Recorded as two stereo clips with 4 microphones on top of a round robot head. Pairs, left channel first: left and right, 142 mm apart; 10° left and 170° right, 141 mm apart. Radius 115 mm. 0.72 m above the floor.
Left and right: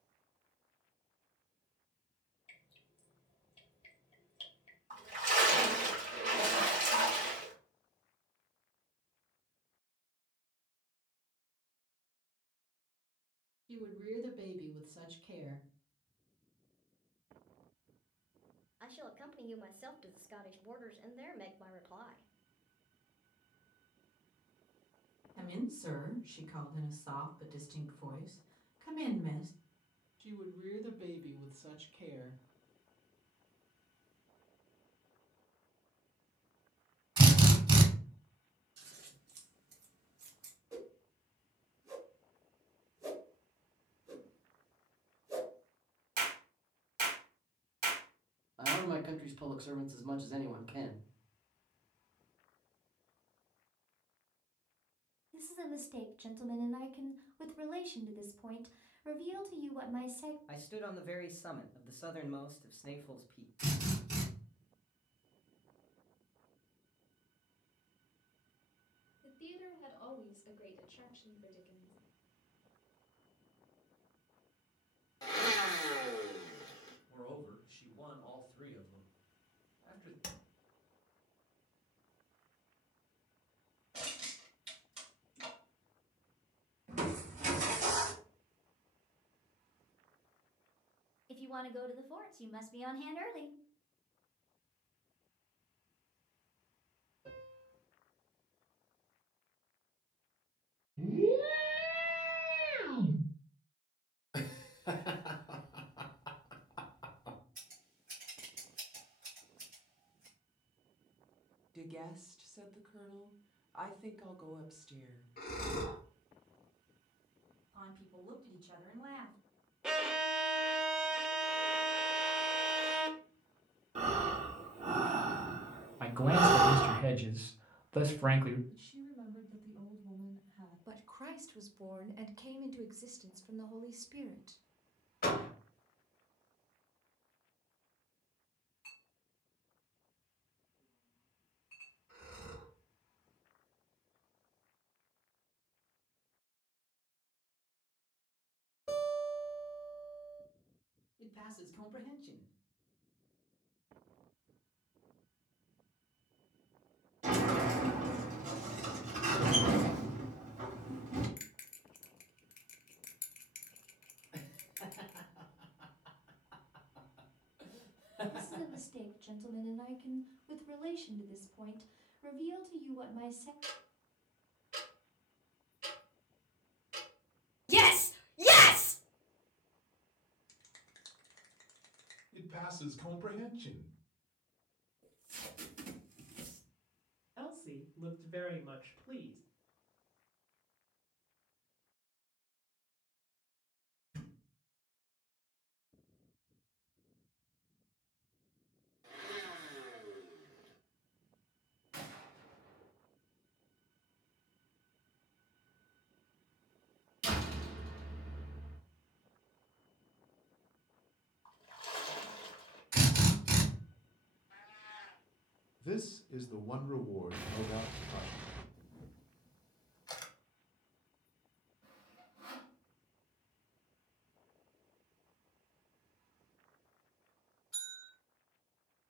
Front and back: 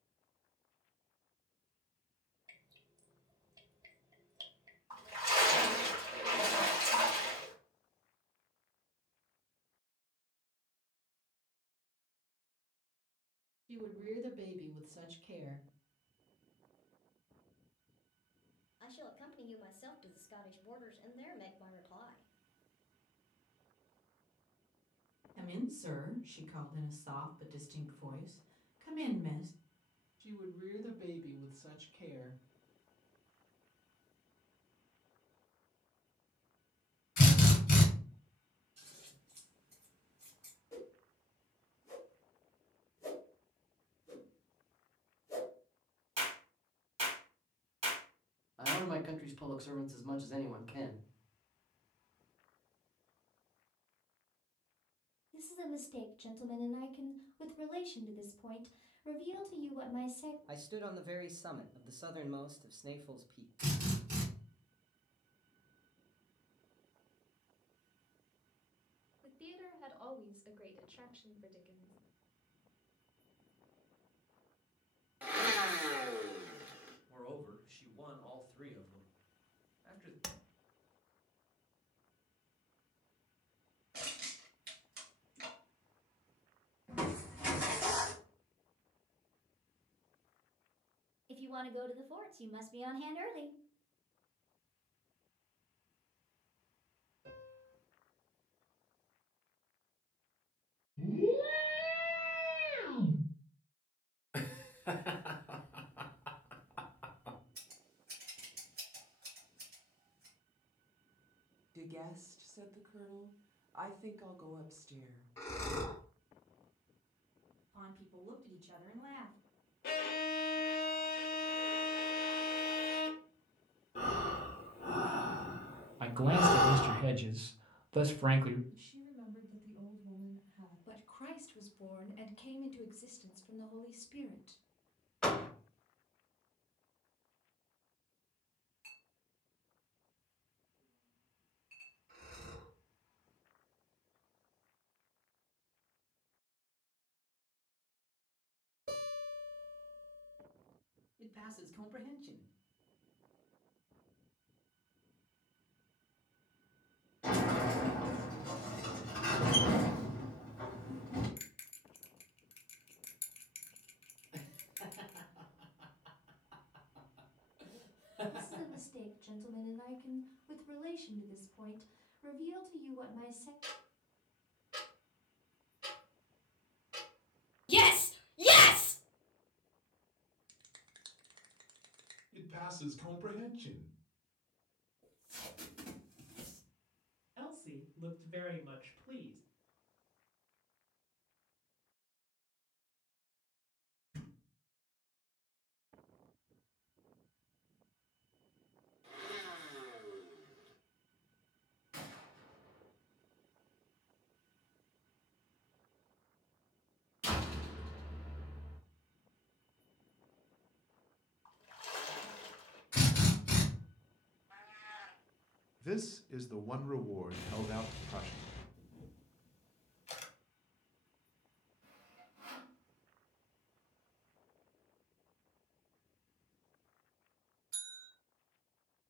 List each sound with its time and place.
2.5 s dripping: 130° left, 1.0 m
4.9 s a splash: 110° right, 1.6 m
13.7 s a woman speaking: 140° right, 0.8 m
18.8 s a woman speaking: 15° right, 0.7 m
25.4 s a woman speaking: 150° right, 1.4 m
30.2 s a woman speaking: 115° right, 1.0 m
37.2 s a drill: 30° right, 1.1 m
38.8 s scissors: 115° right, 0.5 m
40.7 s a whoosh: 40° right, 1.2 m
46.2 s a clap: 120° right, 1.6 m
48.6 s a man speaking: 80° right, 1.1 m
55.3 s a woman speaking: 15° right, 1.0 m
60.5 s a man speaking: 160° left, 0.6 m
63.6 s a drill: 135° right, 1.2 m
69.2 s a woman speaking: 105° left, 1.1 m
75.2 s a blender: 120° left, 1.0 m
77.1 s a man speaking: 90° left, 1.2 m
80.2 s tapping: 100° left, 0.6 m
83.9 s crushing: 150° right, 1.2 m
86.9 s crushing: 90° right, 1.1 m
91.3 s a woman speaking: 175° left, 0.8 m
97.2 s a piano: 155° right, 0.8 m
101.0 s a scream: 35° right, 1.3 m
104.3 s laughter: 70° left, 0.8 m
107.5 s scissors: 140° right, 0.9 m
111.8 s a woman speaking: 175° right, 0.7 m
115.4 s breathing: 80° left, 0.9 m
117.7 s a woman speaking: 140° right, 1.5 m
119.8 s a violin: 5° right, 0.5 m
124.0 s breathing: 45° right, 0.7 m
126.0 s a man speaking: 160° right, 0.7 m
128.7 s a woman speaking: 150° right, 1.4 m
130.9 s a woman speaking: 25° right, 0.8 m
135.2 s a door slam: 95° left, 0.9 m
138.8 s a clink: 175° left, 1.8 m
142.1 s breathing: 165° right, 1.5 m
148.9 s a guitar: straight behind, 1.5 m
151.2 s a man speaking: 110° left, 0.9 m
157.2 s a sliding door: 70° right, 1.2 m
161.4 s a bell: 60° left, 0.6 m
164.3 s laughter: 165° left, 1.7 m
168.3 s a woman speaking: 60° right, 1.4 m
173.6 s ticking: 105° right, 0.5 m
177.7 s a shout: 30° left, 0.7 m
180.5 s a finger snap: 145° left, 0.6 m
182.3 s a man speaking: 155° right, 1.6 m
185.0 s tape being pulled: 90° right, 1.4 m
187.4 s a woman speaking: 160° right, 1.6 m
194.1 s a thud: 140° right, 1.3 m
199.0 s a blender: 145° right, 1.1 m
201.9 s a gunshot: 125° right, 0.5 m
207.2 s a door slam: 95° right, 1.3 m
211.4 s a splash: 45° left, 0.6 m
212.9 s a drill: 75° right, 0.9 m
214.5 s a cat meowing: 115° left, 0.9 m
215.8 s a man speaking: 95° left, 0.6 m
217.3 s an explosion: 10° right, 0.5 m
218.7 s a camera shutter: 35° left, 0.7 m
221.8 s sawing: 165° right, 1.4 m
227.7 s a bell: straight behind, 1.4 m